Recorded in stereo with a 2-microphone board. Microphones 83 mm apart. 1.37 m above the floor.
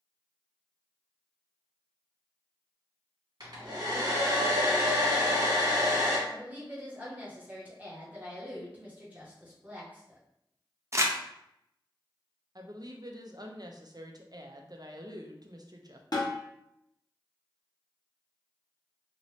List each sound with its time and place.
3.4 s a hair dryer: 55° right (ahead or behind), 1.7 m
6.3 s a woman speaking: 20° right (ahead or behind), 1.3 m
10.9 s crumpling: 35° right (ahead or behind), 0.5 m
12.6 s a woman speaking: 50° right (ahead or behind), 0.5 m
16.1 s a snare drum: 50° left (ahead or behind), 1.1 m